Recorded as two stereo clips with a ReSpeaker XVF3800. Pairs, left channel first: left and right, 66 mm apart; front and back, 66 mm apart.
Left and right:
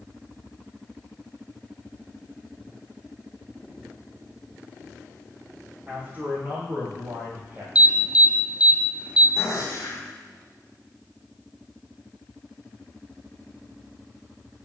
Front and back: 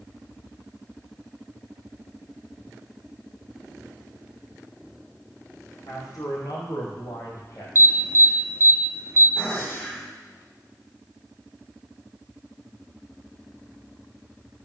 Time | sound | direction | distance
5.9 | a man speaking | 25° right | 4.5 m
7.8 | an alarm | 150° right | 1.0 m
9.4 | a gunshot | 55° left | 4 m